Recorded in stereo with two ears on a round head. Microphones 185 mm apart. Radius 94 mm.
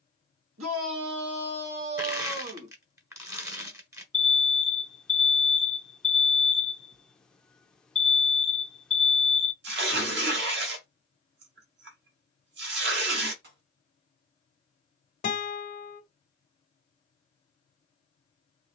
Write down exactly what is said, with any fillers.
Goal!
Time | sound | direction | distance
0.6 | a shout | 75° right (ahead or behind) | 2.0 m
2.0 | crushing | 15° right (ahead or behind) | 1.2 m
4.1 | an alarm | 5° left (ahead or behind) | 0.6 m
9.6 | tearing paper | 60° right (ahead or behind) | 1.3 m
13.4 | a pop | 55° right (ahead or behind) | 2.5 m
15.2 | a guitar | 40° left (ahead or behind) | 1.1 m